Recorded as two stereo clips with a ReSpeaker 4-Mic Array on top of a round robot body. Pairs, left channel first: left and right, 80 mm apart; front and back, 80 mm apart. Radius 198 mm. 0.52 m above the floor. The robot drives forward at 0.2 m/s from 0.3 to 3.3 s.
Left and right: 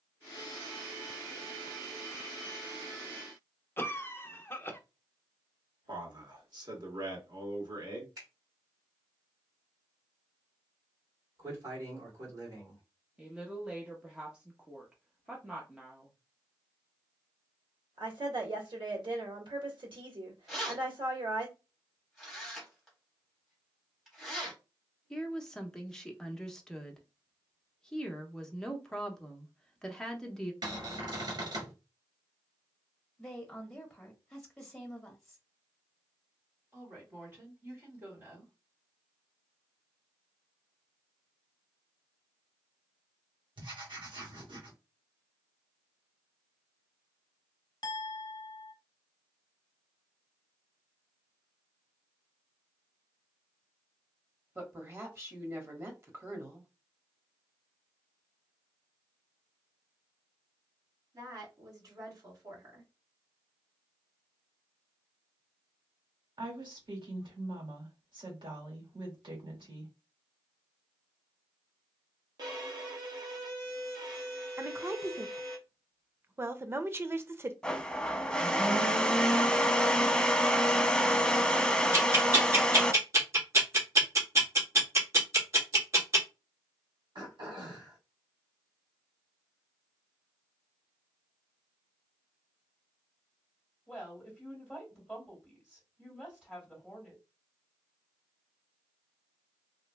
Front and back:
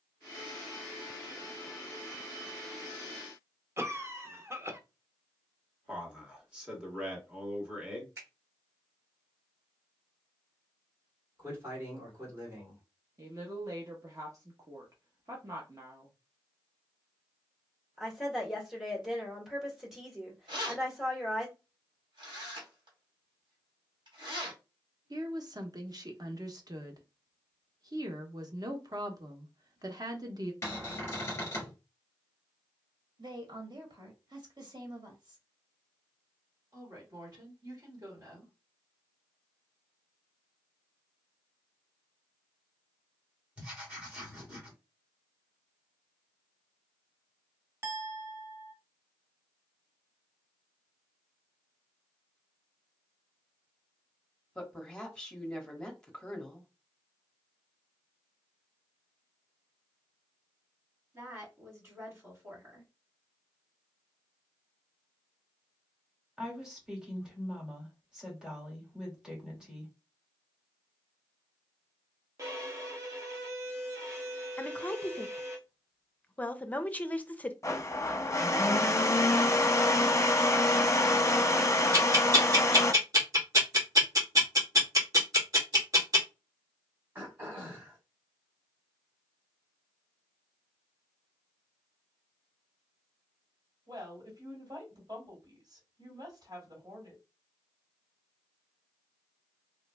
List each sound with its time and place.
3.8 s a cough: 140° left, 0.9 m
5.9 s a man speaking: 105° right, 1.8 m
8.2 s a finger snap: 130° right, 2.5 m
11.4 s a man speaking: 125° right, 2.5 m
13.2 s a woman speaking: 160° right, 1.1 m
18.0 s a woman speaking: 95° right, 1.8 m
20.5 s keys jangling: straight behind, 1.9 m
25.1 s a woman speaking: 170° left, 1.0 m
30.6 s a cupboard door: 60° right, 1.5 m
33.2 s a woman speaking: 175° left, 1.4 m
36.7 s a woman speaking: 140° right, 2 m
43.6 s writing: 105° right, 2 m
47.8 s a clink: 120° left, 0.8 m
54.5 s a woman speaking: 70° right, 1.3 m
61.1 s a woman speaking: 125° right, 2 m
66.4 s a woman speaking: 100° right, 2 m
72.4 s a violin: 130° right, 0.8 m
74.6 s a woman speaking: 55° right, 0.7 m
77.6 s a blender: 15° left, 0.8 m
81.9 s ticking: 140° right, 1.8 m
87.2 s throat clearing: 115° right, 1.1 m
93.9 s a woman speaking: 170° right, 2.5 m